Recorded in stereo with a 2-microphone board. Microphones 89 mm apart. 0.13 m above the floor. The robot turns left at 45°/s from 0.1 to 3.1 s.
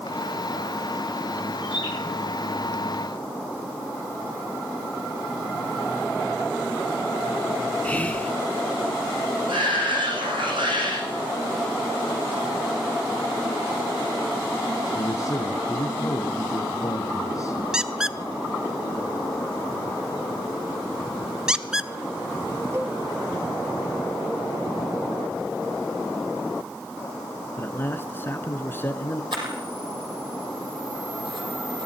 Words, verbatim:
But at last the saplings were set in the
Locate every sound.
1.6 s a bird: 75° left (ahead or behind), 6 m; by 1.9 s 60° left (ahead or behind), 6 m
7.8 s whispering: 15° left (ahead or behind), 1.1 m
9.5 s a shout: 65° right (ahead or behind), 7.5 m
14.9 s a man speaking: 40° left (ahead or behind), 1.8 m
17.7 s a squeak: 10° right (ahead or behind), 0.7 m
22.7 s a cowbell: 30° right (ahead or behind), 2 m
27.6 s a man speaking: 25° left (ahead or behind), 1.6 m
29.3 s a camera shutter: 65° right (ahead or behind), 5 m